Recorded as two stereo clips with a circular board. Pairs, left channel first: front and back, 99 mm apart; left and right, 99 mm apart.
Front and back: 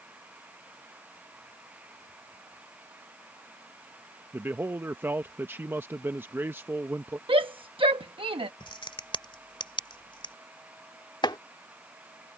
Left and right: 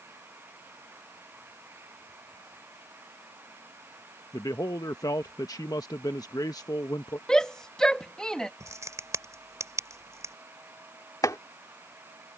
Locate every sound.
4.3 s a man speaking: 120° left
7.3 s a shout: 170° left
8.6 s a crack: 30° right
11.2 s chopping: 35° left